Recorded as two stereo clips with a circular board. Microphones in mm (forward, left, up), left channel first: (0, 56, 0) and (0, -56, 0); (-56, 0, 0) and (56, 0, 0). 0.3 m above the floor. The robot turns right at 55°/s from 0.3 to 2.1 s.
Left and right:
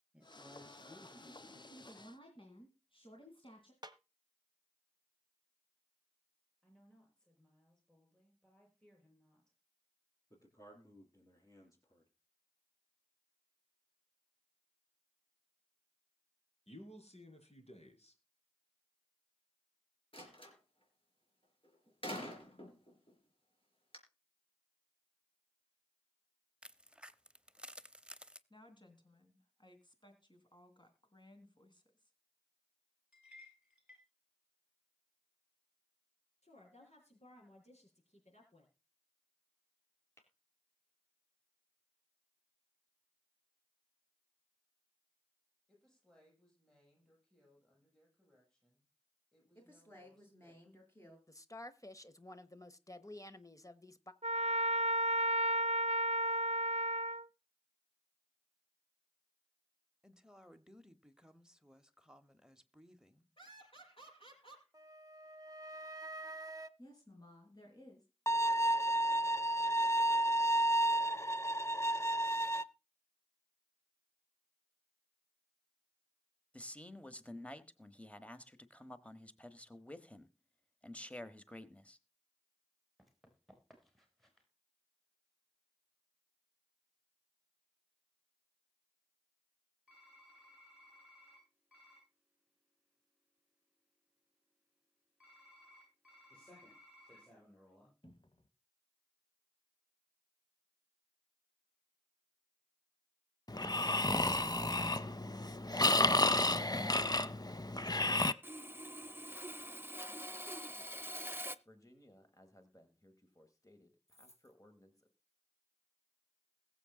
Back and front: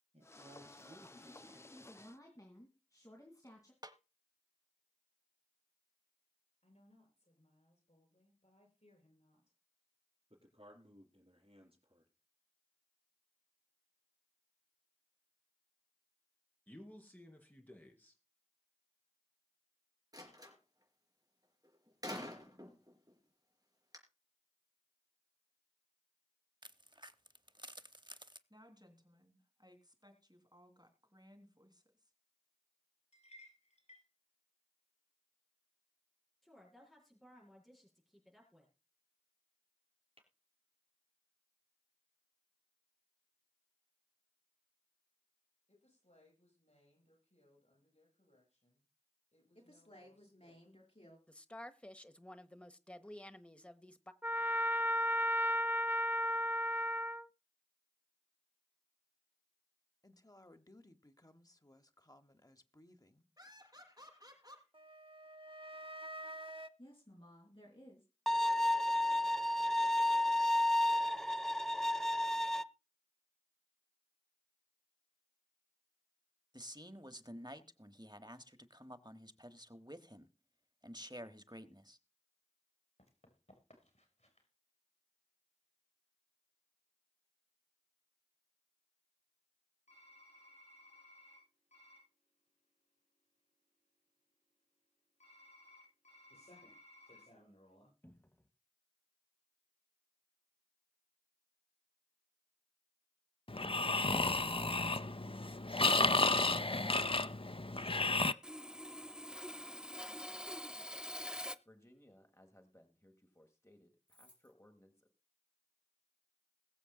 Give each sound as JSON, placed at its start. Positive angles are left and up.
{"t": 0.1, "sound": "a man speaking", "azimuth_deg": -10, "distance_m": 4.5}
{"t": 1.7, "sound": "a woman speaking", "azimuth_deg": 100, "distance_m": 2.5}
{"t": 3.8, "sound": "a snare drum", "azimuth_deg": -45, "distance_m": 0.9}
{"t": 6.6, "sound": "a woman speaking", "azimuth_deg": 175, "distance_m": 7.0}
{"t": 10.3, "sound": "a man speaking", "azimuth_deg": 35, "distance_m": 4.5}
{"t": 16.7, "sound": "a man speaking", "azimuth_deg": 105, "distance_m": 4.0}
{"t": 20.1, "sound": "a door slam", "azimuth_deg": 55, "distance_m": 4.5}
{"t": 26.6, "sound": "a crack", "azimuth_deg": -10, "distance_m": 0.6}
{"t": 28.5, "sound": "a woman speaking", "azimuth_deg": 50, "distance_m": 3.5}
{"t": 33.1, "sound": "a clink", "azimuth_deg": -175, "distance_m": 5.5}
{"t": 36.4, "sound": "a woman speaking", "azimuth_deg": 90, "distance_m": 5.5}
{"t": 40.2, "sound": "tapping", "azimuth_deg": 30, "distance_m": 4.0}
{"t": 45.7, "sound": "a woman speaking", "azimuth_deg": 175, "distance_m": 9.0}
{"t": 49.5, "sound": "a woman speaking", "azimuth_deg": 160, "distance_m": 5.5}
{"t": 51.3, "sound": "a woman speaking", "azimuth_deg": 110, "distance_m": 1.0}
{"t": 54.2, "sound": "a trumpet", "azimuth_deg": -75, "distance_m": 0.5}
{"t": 60.0, "sound": "a woman speaking", "azimuth_deg": -170, "distance_m": 1.0}
{"t": 63.4, "sound": "laughter", "azimuth_deg": 55, "distance_m": 7.0}
{"t": 64.7, "sound": "a flute", "azimuth_deg": -35, "distance_m": 0.7}
{"t": 66.8, "sound": "a woman speaking", "azimuth_deg": 140, "distance_m": 5.0}
{"t": 68.3, "sound": "a violin", "azimuth_deg": 100, "distance_m": 0.5}
{"t": 76.5, "sound": "a man speaking", "azimuth_deg": 20, "distance_m": 1.1}
{"t": 83.0, "sound": "running footsteps", "azimuth_deg": 180, "distance_m": 4.0}
{"t": 89.9, "sound": "typing on a keyboard", "azimuth_deg": -175, "distance_m": 6.5}
{"t": 96.3, "sound": "a man speaking", "azimuth_deg": 170, "distance_m": 8.5}
{"t": 98.0, "sound": "a cupboard door", "azimuth_deg": 115, "distance_m": 1.4}
{"t": 103.5, "sound": "snoring", "azimuth_deg": 145, "distance_m": 0.5}
{"t": 108.4, "sound": "sawing", "azimuth_deg": -70, "distance_m": 0.7}
{"t": 111.7, "sound": "a man speaking", "azimuth_deg": 130, "distance_m": 1.7}
{"t": 114.1, "sound": "keys jangling", "azimuth_deg": 100, "distance_m": 3.5}